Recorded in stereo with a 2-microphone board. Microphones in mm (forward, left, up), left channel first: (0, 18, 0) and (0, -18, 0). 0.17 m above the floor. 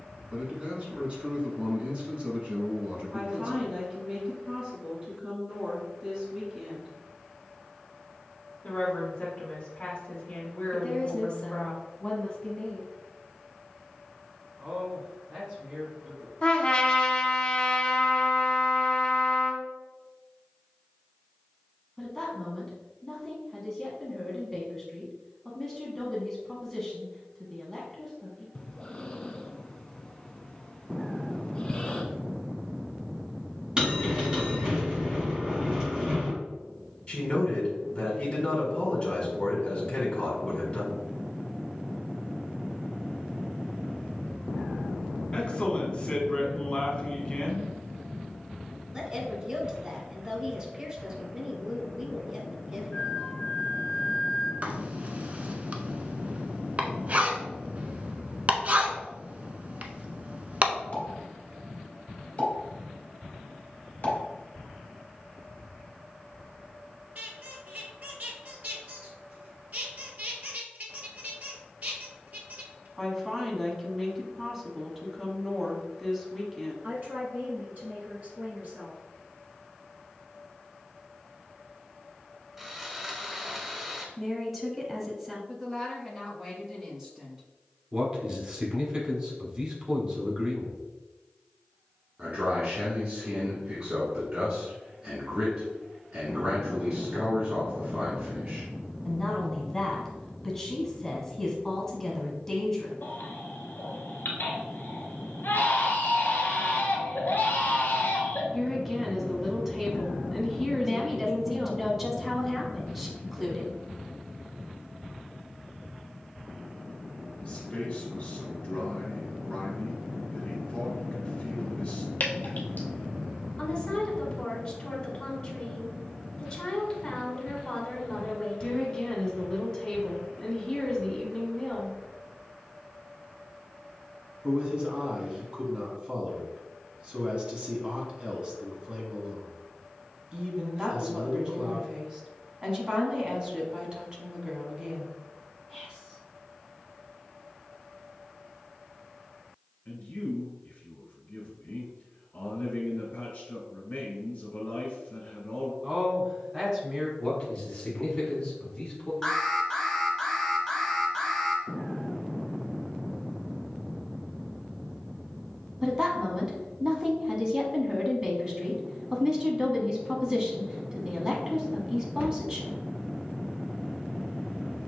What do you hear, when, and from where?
0.3 s a man speaking: 35° right (ahead or behind), 1.4 m
3.1 s a woman speaking: 25° right (ahead or behind), 1.7 m
8.6 s a woman speaking: 25° left (ahead or behind), 1.4 m
10.7 s a woman speaking: 30° left (ahead or behind), 1.3 m
14.6 s a man speaking: 30° right (ahead or behind), 1.7 m
16.4 s a trumpet: 25° left (ahead or behind), 0.8 m
22.0 s a woman speaking: 5° left (ahead or behind), 1.3 m
28.6 s breathing: 25° left (ahead or behind), 0.6 m
33.8 s a bell: 25° right (ahead or behind), 1.5 m
37.1 s a man speaking: 20° left (ahead or behind), 1.3 m
45.3 s a man speaking: 25° left (ahead or behind), 1.2 m
48.9 s a woman speaking: 25° right (ahead or behind), 1.3 m
52.9 s a flute: 30° left (ahead or behind), 1.8 m
54.6 s writing: 40° right (ahead or behind), 0.6 m
60.9 s a pop: 35° left (ahead or behind), 1.7 m
67.2 s a squeak: 50° right (ahead or behind), 0.8 m
73.0 s a woman speaking: 10° right (ahead or behind), 1.0 m
76.8 s a woman speaking: 50° right (ahead or behind), 1.9 m
82.6 s sawing: 10° right (ahead or behind), 0.8 m
84.2 s a woman speaking: 5° right (ahead or behind), 1.2 m
85.5 s a woman speaking: 15° right (ahead or behind), 1.4 m
87.9 s a man speaking: 30° right (ahead or behind), 1.3 m
92.2 s a man speaking: 50° right (ahead or behind), 1.9 m
99.0 s a woman speaking: 10° left (ahead or behind), 1.2 m
103.0 s a baby crying: 65° left (ahead or behind), 1.1 m
108.5 s a woman speaking: 10° right (ahead or behind), 1.1 m
110.8 s a woman speaking: 10° right (ahead or behind), 1.0 m
117.4 s a man speaking: 20° left (ahead or behind), 1.7 m
122.2 s dripping: 50° left (ahead or behind), 0.8 m
123.6 s a woman speaking: 15° left (ahead or behind), 1.0 m
128.6 s a woman speaking: 10° left (ahead or behind), 1.1 m
134.4 s a man speaking: 30° right (ahead or behind), 1.2 m
140.8 s a woman speaking: 25° right (ahead or behind), 1.1 m
145.7 s whispering: 20° right (ahead or behind), 1.7 m
149.8 s a man speaking: 40° left (ahead or behind), 1.7 m
155.8 s a man speaking: 20° right (ahead or behind), 1.1 m
157.2 s a man speaking: 20° left (ahead or behind), 1.2 m
159.2 s an alarm: 5° left (ahead or behind), 1.0 m
165.8 s a woman speaking: 20° right (ahead or behind), 1.0 m
172.2 s a cupboard door: 50° right (ahead or behind), 1.6 m